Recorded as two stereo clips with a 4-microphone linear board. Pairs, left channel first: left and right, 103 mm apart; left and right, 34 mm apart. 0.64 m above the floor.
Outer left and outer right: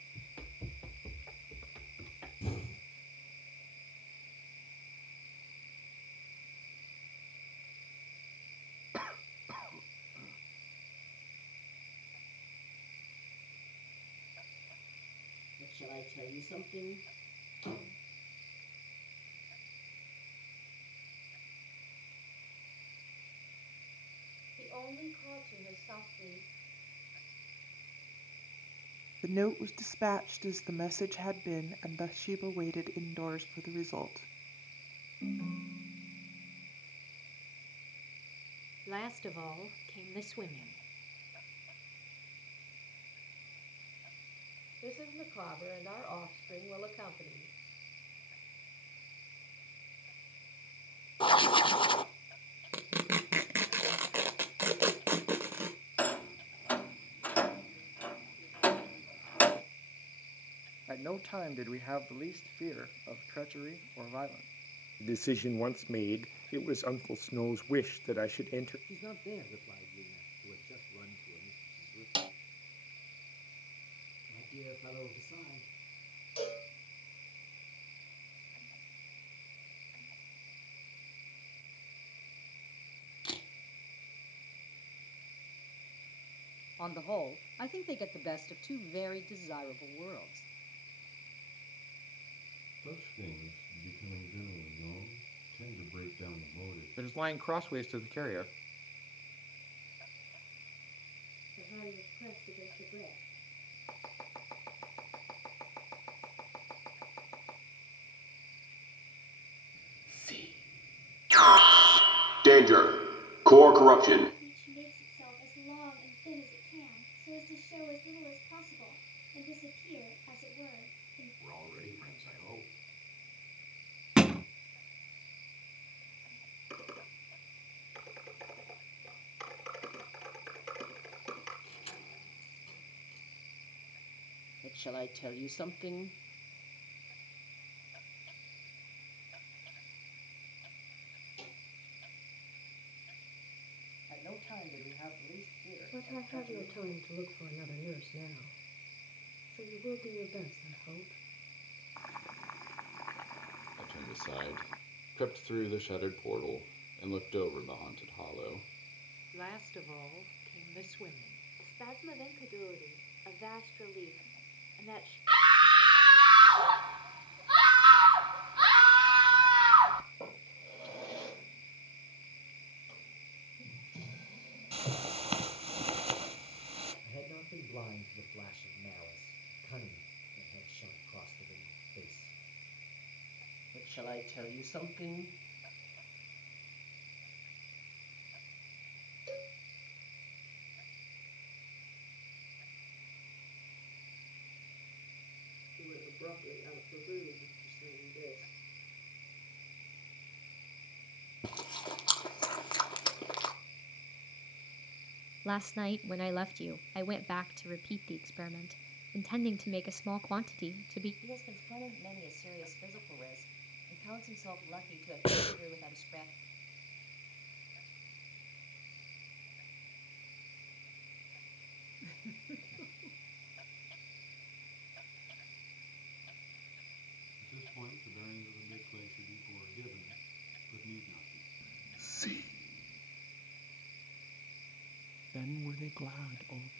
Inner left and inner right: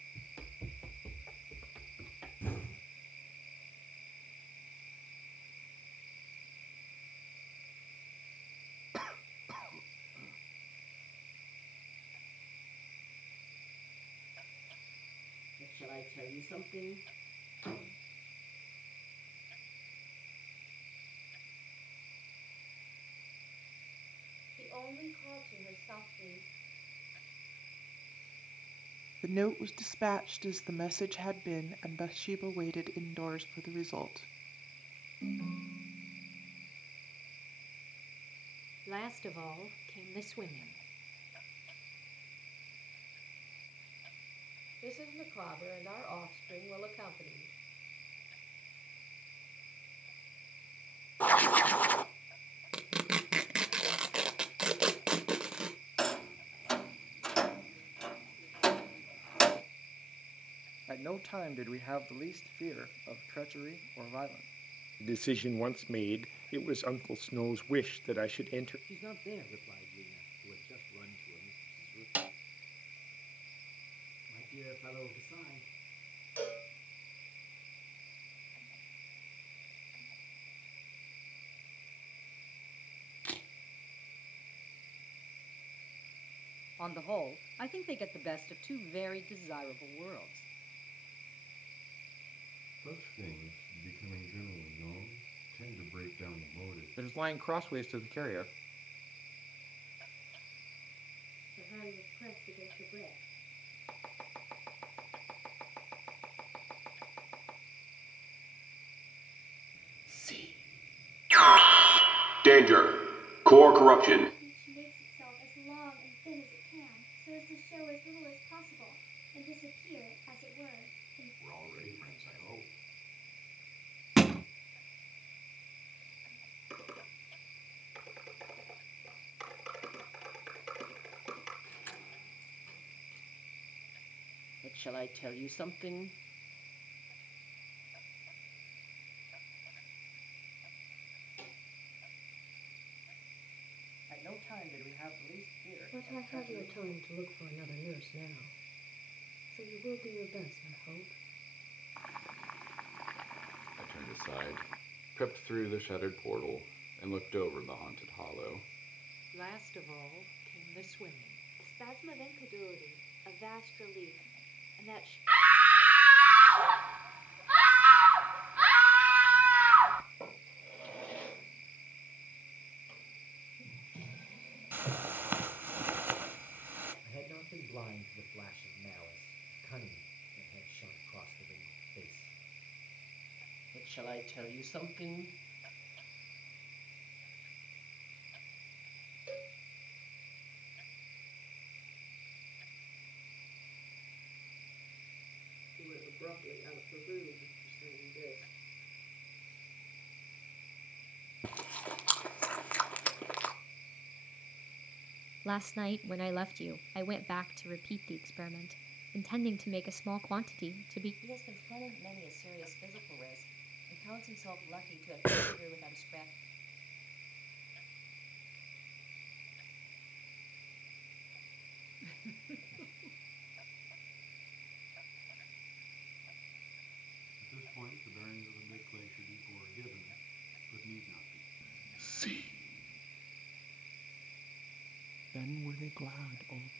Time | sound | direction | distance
0.1 | running footsteps | 20° left (ahead or behind) | 2 m
2.4 | an explosion | 65° left (ahead or behind) | 1.5 m
8.9 | a cough | 15° right (ahead or behind) | 1.0 m
15.6 | a woman speaking | 75° left (ahead or behind) | 7.5 m
17.6 | a door slam | 70° left (ahead or behind) | 6 m
24.6 | a woman speaking | 25° right (ahead or behind) | 3.5 m
29.2 | a woman speaking | 25° right (ahead or behind) | 0.8 m
35.2 | a ringtone | centre (ahead or behind) | 5.5 m
38.9 | a woman speaking | centre (ahead or behind) | 1.4 m
44.8 | a woman speaking | 15° left (ahead or behind) | 2.5 m
51.2 | writing | 55° left (ahead or behind) | 0.6 m
52.7 | tearing paper | 20° right (ahead or behind) | 1.1 m
56.0 | a rattle | 15° left (ahead or behind) | 0.9 m
60.9 | a man speaking | 10° right (ahead or behind) | 1.0 m
65.0 | a man speaking | 25° left (ahead or behind) | 0.7 m
68.9 | a man speaking | 35° left (ahead or behind) | 1.2 m
72.2 | a snare drum | 55° right (ahead or behind) | 0.6 m
74.3 | a man speaking | 70° left (ahead or behind) | 7.5 m
76.4 | a cowbell | 65° left (ahead or behind) | 4.5 m
83.2 | a camera shutter | 50° left (ahead or behind) | 1.9 m
86.8 | a man speaking | 40° left (ahead or behind) | 1.0 m
92.8 | a man speaking | 75° left (ahead or behind) | 6.5 m
97.0 | a man speaking | centre (ahead or behind) | 0.9 m
101.6 | a woman speaking | 50° left (ahead or behind) | 10 m
103.9 | chopping | 35° left (ahead or behind) | 0.9 m
109.8 | whispering | 15° left (ahead or behind) | 3.5 m
111.3 | an alarm | 40° right (ahead or behind) | 1.7 m
114.4 | a woman speaking | 75° left (ahead or behind) | 3.5 m
121.4 | a man speaking | 5° right (ahead or behind) | 6 m
124.2 | a thud | 5° right (ahead or behind) | 0.5 m
126.7 | typing on a keyboard | 5° left (ahead or behind) | 6.5 m
131.6 | keys jangling | 75° left (ahead or behind) | 5 m
134.6 | a woman speaking | 45° left (ahead or behind) | 1.1 m
141.4 | a snare drum | 80° left | 7.5 m
144.1 | a man speaking | 50° left (ahead or behind) | 3.5 m
145.9 | a woman speaking | 20° left (ahead or behind) | 2.5 m
152.0 | boiling | 25° left (ahead or behind) | 0.5 m
153.8 | a man speaking | 60° left (ahead or behind) | 1.7 m
159.3 | a woman speaking | 10° left (ahead or behind) | 1.8 m
161.6 | a woman speaking | 15° left (ahead or behind) | 2 m
165.3 | a scream | 50° right (ahead or behind) | 1.0 m
170.2 | a drawer | 40° left (ahead or behind) | 9.5 m
174.7 | a whoosh | 80° right | 1.6 m
177.0 | a man speaking | 55° left (ahead or behind) | 3 m
183.7 | a woman speaking | 20° left (ahead or behind) | 4.5 m
189.3 | a cowbell | 45° right (ahead or behind) | 1.4 m
195.8 | a woman speaking | 40° left (ahead or behind) | 9 m
201.4 | chewing | 45° left (ahead or behind) | 1.3 m
205.4 | a woman speaking | 5° right (ahead or behind) | 0.5 m
211.2 | a woman speaking | 5° left (ahead or behind) | 4 m
215.2 | breathing | 70° left (ahead or behind) | 0.6 m
222.0 | a giggle | 30° left (ahead or behind) | 2 m
227.4 | a man speaking | 55° left (ahead or behind) | 4.5 m
231.6 | whispering | 30° left (ahead or behind) | 0.6 m
235.3 | a woman speaking | 5° right (ahead or behind) | 0.5 m